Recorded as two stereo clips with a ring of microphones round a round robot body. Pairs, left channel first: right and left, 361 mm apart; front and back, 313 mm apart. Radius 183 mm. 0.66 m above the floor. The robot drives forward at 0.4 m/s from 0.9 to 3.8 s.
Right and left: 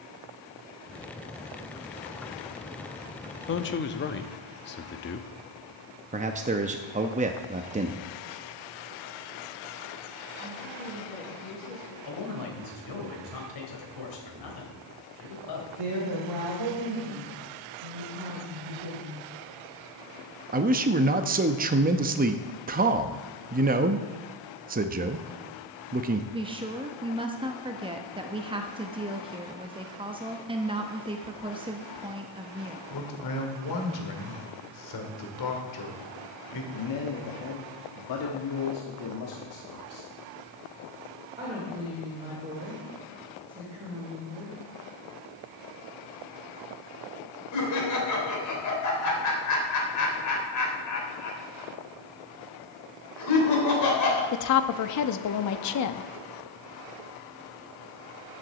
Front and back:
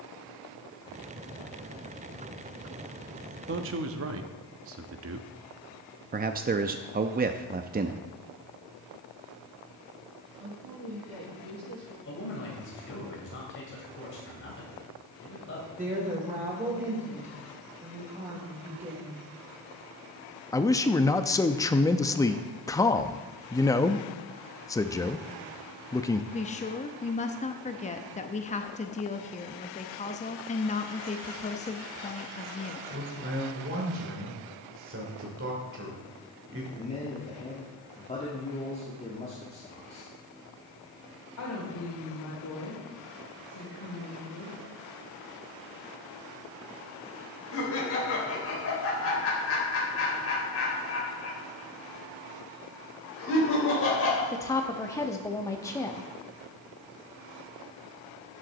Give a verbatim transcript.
Sancho is right, said the Duke. Perhaps there is a whip left in it. All the Mightens of Yore does not take such a course for nothing. Give it up. There's a rivalry. I wish you were not so tremendously calm, you know, said Joe, looking... Be sure we must not forget that we have to deal here with a causal and not with a purposive point of view. But I am wondering, said the doctor, if men had butted mules with their muscle stocks. I don't believe you, my boy, said Colonel Greenwood. The top of her head is below my chin.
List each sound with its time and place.
3.5 s a man speaking: 135° right, 0.7 m; by 5.3 s 145° right, 0.7 m
6.1 s a man speaking: 145° left, 0.5 m
10.4 s a woman speaking: 145° right, 5 m
12.1 s a man speaking: 60° right, 3 m
15.7 s a woman speaking: 115° left, 3 m
20.5 s a man speaking: 65° left, 0.6 m
26.3 s a woman speaking: 30° left, 0.7 m
32.9 s a man speaking: 125° right, 2.5 m
36.7 s a man speaking: 70° right, 1.2 m
41.4 s a woman speaking: 15° left, 3.5 m
47.5 s laughter: 50° right, 3.5 m
54.3 s a woman speaking: 75° right, 0.7 m